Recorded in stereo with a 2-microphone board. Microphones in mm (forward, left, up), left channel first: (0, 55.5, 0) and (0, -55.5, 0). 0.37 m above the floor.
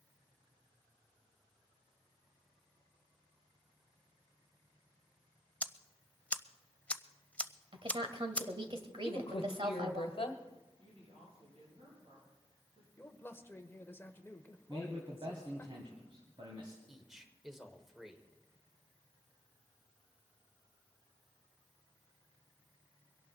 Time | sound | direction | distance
5.6 | ticking | 10° left (ahead or behind) | 0.6 m
7.7 | a woman speaking | 55° right (ahead or behind) | 1.7 m
9.0 | a woman speaking | 55° left (ahead or behind) | 1.4 m
10.8 | a woman speaking | 70° right (ahead or behind) | 9.5 m
13.0 | a man speaking | 20° left (ahead or behind) | 1.1 m
14.7 | a man speaking | 50° right (ahead or behind) | 2 m
16.9 | a man speaking | 5° right (ahead or behind) | 1.2 m